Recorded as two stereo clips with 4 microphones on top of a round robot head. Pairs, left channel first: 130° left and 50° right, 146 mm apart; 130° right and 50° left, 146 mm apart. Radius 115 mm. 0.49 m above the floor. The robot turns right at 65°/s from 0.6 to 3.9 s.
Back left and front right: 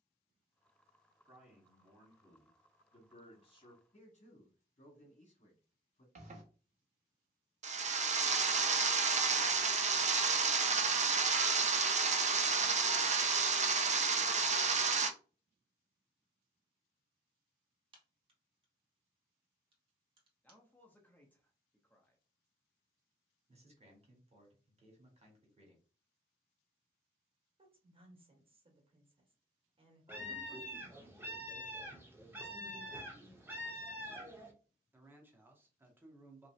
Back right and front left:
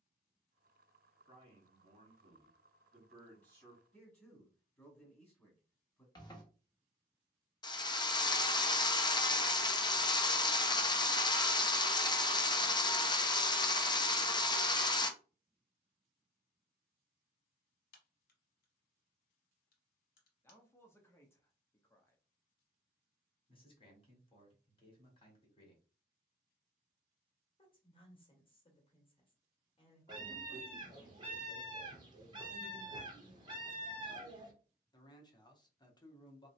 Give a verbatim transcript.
Crying mournfully, the bird circled. Here, too, drove them eastward. Put Now falls the crater, he cried. Missus Graham came forward and gave him a kindly greeting. That's nonsense, said the princess. And the ranch house, a two-room box.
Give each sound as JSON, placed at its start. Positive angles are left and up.
{"t": 1.2, "sound": "a man speaking", "azimuth_deg": 5, "distance_m": 1.5}
{"t": 3.9, "sound": "a man speaking", "azimuth_deg": 155, "distance_m": 1.6}
{"t": 6.2, "sound": "a zipper", "azimuth_deg": -75, "distance_m": 1.1}
{"t": 7.6, "sound": "a drill", "azimuth_deg": -75, "distance_m": 0.6}
{"t": 17.9, "sound": "a crack", "azimuth_deg": -105, "distance_m": 0.6}
{"t": 20.4, "sound": "a man speaking", "azimuth_deg": -170, "distance_m": 0.8}
{"t": 23.5, "sound": "a man speaking", "azimuth_deg": -85, "distance_m": 1.7}
{"t": 27.6, "sound": "a woman speaking", "azimuth_deg": -90, "distance_m": 1.6}
{"t": 30.1, "sound": "a scream", "azimuth_deg": 15, "distance_m": 0.8}
{"t": 34.9, "sound": "a man speaking", "azimuth_deg": -110, "distance_m": 1.0}